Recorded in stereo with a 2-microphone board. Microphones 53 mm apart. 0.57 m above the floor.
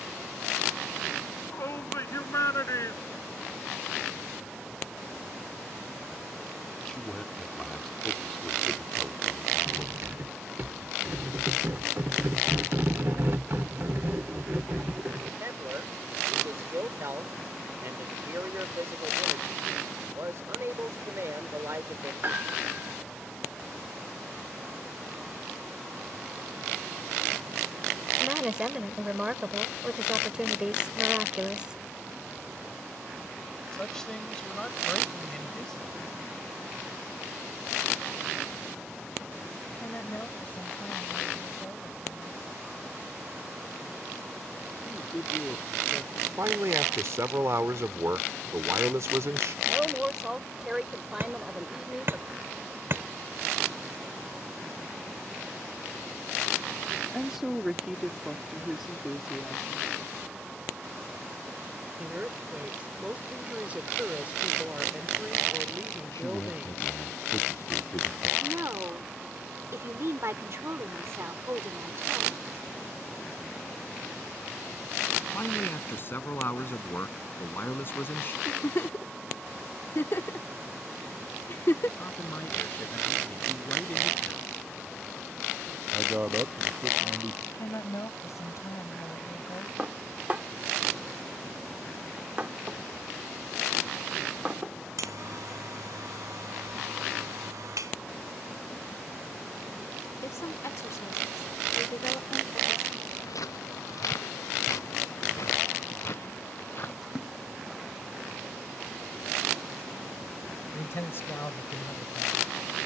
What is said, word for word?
Oh, the humanities! She went with my eyes hopelessly to the telephone and looked at it. Kepler, with his ill health and inferior physical ability, was unable to command the light of their future. Man is eminently remarkable, with his opportunities miraculous. Such things were not frightened in history. And that milk has been fine when it was over. Good deal. Finally, after several hours of work, the wireless was in... No more solitary confinement of an evening for... And so Ricky deflected his enthusiasm. In earthquakes, most injuries occur as people are entering or leaving buildings. No. If you mean by controlling myself, holding my tongue. Finally, after several hours of work, the wireless was in... Stop in my airship and I'll take you right into town. I got up and put my new... And that milk for some time while it was over. Give some exercises for development of the speech. Lieutenant Scalvi cannot reply.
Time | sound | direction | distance
1.5 | a shout | 55° left (ahead or behind) | ?
6.8 | a man speaking | 10° left (ahead or behind) | ?
9.7 | cutlery clinking | 45° right (ahead or behind) | ?
15.4 | a man speaking | 55° right (ahead or behind) | ?
22.2 | a piano | 40° right (ahead or behind) | ?
28.2 | a woman speaking | 15° right (ahead or behind) | ?
33.7 | a woman speaking | 10° left (ahead or behind) | ?
39.7 | a woman speaking | 30° left (ahead or behind) | ?
44.7 | a man speaking | 25° left (ahead or behind) | ?
46.4 | a man speaking | 60° right (ahead or behind) | ?
49.7 | a woman speaking | 10° right (ahead or behind) | ?
51.2 | hammering | 45° right (ahead or behind) | ?
57.1 | a woman speaking | 5° right (ahead or behind) | ?
62.0 | a woman speaking | 30° right (ahead or behind) | ?
66.1 | a man speaking | 65° left (ahead or behind) | ?
68.4 | a woman speaking | 55° right (ahead or behind) | ?
75.3 | a man speaking | 40° left (ahead or behind) | ?
78.5 | a giggle | 50° left (ahead or behind) | ?
82.0 | a man speaking | 40° left (ahead or behind) | ?
85.9 | a man speaking | 30° right (ahead or behind) | ?
87.5 | a woman speaking | 70° left (ahead or behind) | ?
89.8 | dishes clattering | 25° right (ahead or behind) | ?
95.0 | a buzzer | 80° right | ?
100.2 | a woman speaking | 60° left (ahead or behind) | ?
103.1 | footsteps | 85° left | ?
107.0 | a splash | 10° right (ahead or behind) | ?
110.7 | a man speaking | 45° left (ahead or behind) | ?